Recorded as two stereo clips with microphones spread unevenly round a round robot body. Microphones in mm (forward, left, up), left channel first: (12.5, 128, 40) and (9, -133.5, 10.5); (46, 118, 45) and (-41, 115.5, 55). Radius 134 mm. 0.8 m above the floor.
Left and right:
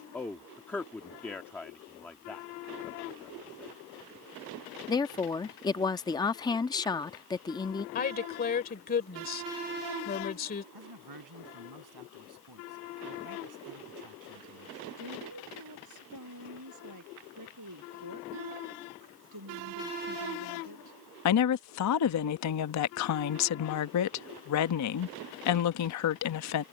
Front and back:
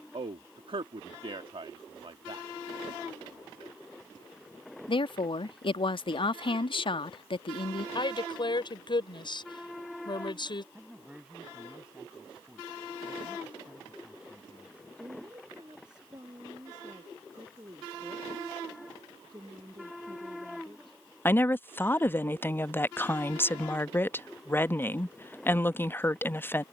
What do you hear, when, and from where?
0.1 s a man speaking: 175° left
4.9 s a woman speaking: 10° left
8.0 s a woman speaking: 30° left
10.7 s a man speaking: 95° right
15.0 s a woman speaking: 110° right
21.2 s a woman speaking: 65° left